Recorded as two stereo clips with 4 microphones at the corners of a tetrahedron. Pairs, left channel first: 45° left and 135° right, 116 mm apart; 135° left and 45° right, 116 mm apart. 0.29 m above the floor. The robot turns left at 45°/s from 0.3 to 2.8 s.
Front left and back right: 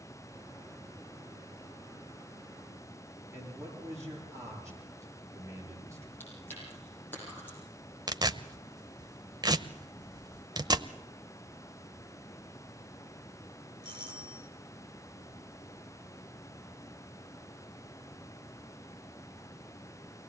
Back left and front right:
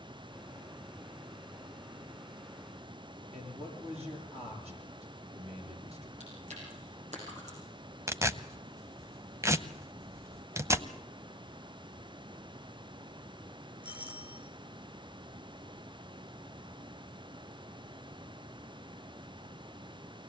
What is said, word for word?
And what was your object in making this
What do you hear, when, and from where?
3.3 s a man speaking: 70° right, 6.5 m
6.2 s chewing: 30° right, 9 m
8.1 s tearing paper: 100° right, 0.8 m
13.8 s a doorbell: 85° right, 4 m